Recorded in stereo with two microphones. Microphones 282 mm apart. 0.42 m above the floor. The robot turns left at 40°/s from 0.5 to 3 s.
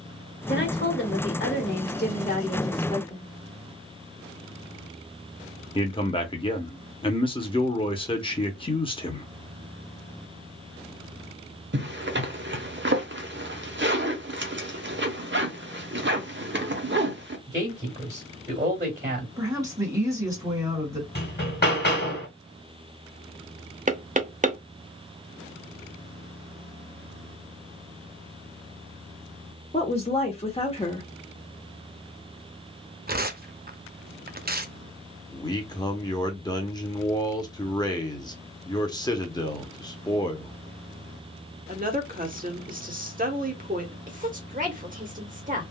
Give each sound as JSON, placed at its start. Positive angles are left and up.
{"t": 0.5, "sound": "a woman speaking", "azimuth_deg": 120, "distance_m": 1.2}
{"t": 5.8, "sound": "a man speaking", "side_deg": 20, "distance_m": 0.8}
{"t": 11.7, "sound": "a zipper", "side_deg": -40, "distance_m": 0.8}
{"t": 17.5, "sound": "a man speaking", "side_deg": -25, "distance_m": 2.0}
{"t": 19.4, "sound": "a woman speaking", "side_deg": -10, "distance_m": 1.9}
{"t": 21.1, "sound": "hammering", "side_deg": 35, "distance_m": 1.3}
{"t": 23.9, "sound": "knocking", "side_deg": -25, "distance_m": 0.5}
{"t": 29.7, "sound": "a woman speaking", "side_deg": 20, "distance_m": 0.9}
{"t": 33.1, "sound": "tearing paper", "side_deg": -35, "distance_m": 0.5}
{"t": 35.3, "sound": "a man speaking", "side_deg": 15, "distance_m": 0.7}
{"t": 41.7, "sound": "a woman speaking", "side_deg": -30, "distance_m": 0.9}
{"t": 44.1, "sound": "a woman speaking", "side_deg": -30, "distance_m": 1.2}